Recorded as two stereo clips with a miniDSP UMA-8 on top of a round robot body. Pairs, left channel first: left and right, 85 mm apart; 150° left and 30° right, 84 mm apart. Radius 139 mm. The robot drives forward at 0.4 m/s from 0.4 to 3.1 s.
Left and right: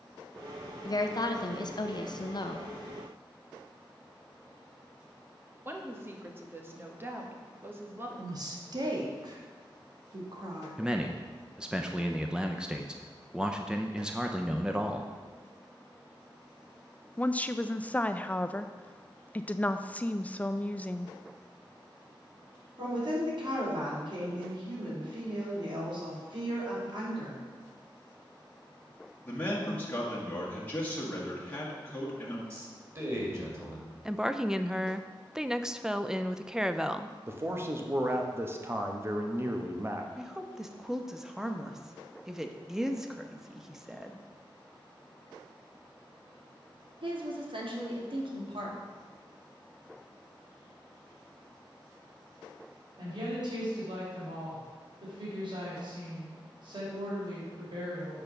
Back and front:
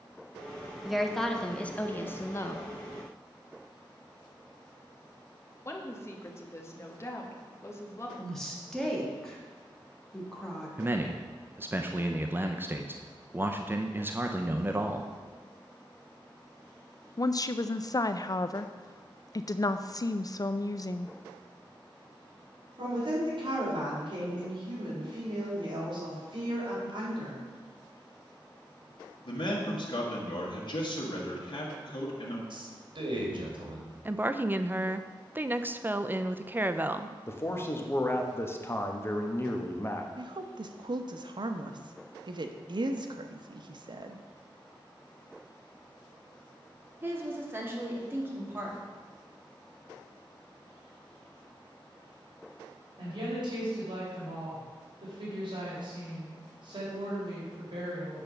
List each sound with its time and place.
0.8 s a woman speaking: 55° left, 1.1 m; by 2.7 s 105° left, 1.0 m
5.7 s a woman speaking: 155° right, 1.4 m
8.2 s a woman speaking: 125° right, 2 m
10.8 s a man speaking: 25° right, 0.8 m
17.2 s a woman speaking: 155° left, 0.5 m
22.8 s a woman speaking: 60° right, 4 m
29.2 s a man speaking: 160° left, 1.8 m
32.5 s a man speaking: 35° right, 2.5 m
34.0 s a woman speaking: 20° right, 0.6 m
37.3 s a man speaking: 150° right, 1.1 m
40.2 s a woman speaking: 5° right, 0.8 m
47.0 s a woman speaking: 95° right, 2 m
53.0 s a woman speaking: 60° right, 3.5 m